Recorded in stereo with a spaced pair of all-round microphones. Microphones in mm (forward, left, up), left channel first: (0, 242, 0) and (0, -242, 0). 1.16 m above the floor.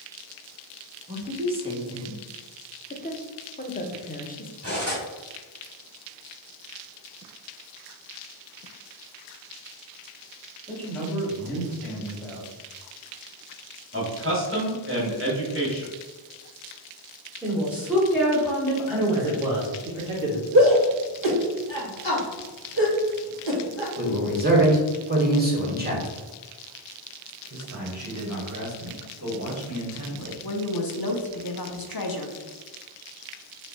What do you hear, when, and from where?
1.1 s a woman speaking: 10° right (ahead or behind), 1.2 m
2.9 s a woman speaking: 20° left (ahead or behind), 0.6 m
4.6 s cutlery clinking: 30° right (ahead or behind), 1.6 m
10.7 s a man speaking: 5° left (ahead or behind), 1.9 m
13.9 s a man speaking: 25° right (ahead or behind), 1.5 m
17.4 s a woman speaking: centre (ahead or behind), 1.6 m
19.1 s a man speaking: 25° left (ahead or behind), 1.8 m
20.5 s a shout: 60° left (ahead or behind), 2.0 m
24.0 s a man speaking: 20° right (ahead or behind), 1.4 m
27.5 s a man speaking: 35° right (ahead or behind), 1.5 m
30.4 s a woman speaking: 45° left (ahead or behind), 0.7 m